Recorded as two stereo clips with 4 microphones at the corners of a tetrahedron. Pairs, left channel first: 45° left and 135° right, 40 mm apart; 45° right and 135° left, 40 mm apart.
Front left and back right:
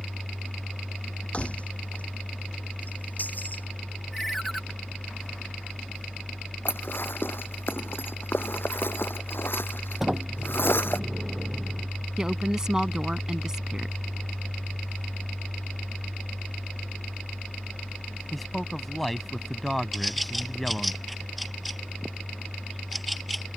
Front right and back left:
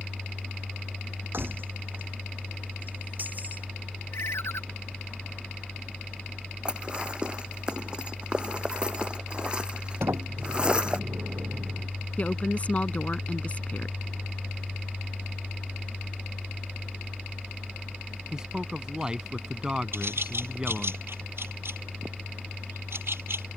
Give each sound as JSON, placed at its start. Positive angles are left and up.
{"t": 1.3, "sound": "keys jangling", "azimuth_deg": 105}
{"t": 4.1, "sound": "a ringtone", "azimuth_deg": -45}
{"t": 6.7, "sound": "dishes clattering", "azimuth_deg": 65}
{"t": 10.0, "sound": "a sliding door", "azimuth_deg": 140}
{"t": 12.2, "sound": "a woman speaking", "azimuth_deg": -70}
{"t": 18.3, "sound": "a man speaking", "azimuth_deg": 120}
{"t": 19.9, "sound": "a bird", "azimuth_deg": 135}